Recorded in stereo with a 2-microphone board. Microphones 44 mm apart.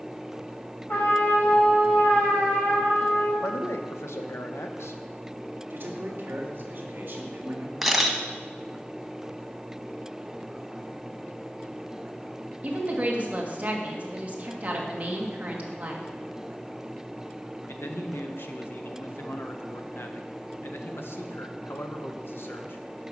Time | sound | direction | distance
0.9 | a trumpet | 45° left (ahead or behind) | 3.5 m
3.4 | a man speaking | 85° left | 1.1 m
5.7 | a man speaking | 50° right (ahead or behind) | 2 m
7.8 | a camera shutter | 5° right (ahead or behind) | 1.3 m
12.6 | a woman speaking | 35° right (ahead or behind) | 2.0 m
17.7 | a man speaking | 60° left (ahead or behind) | 1.1 m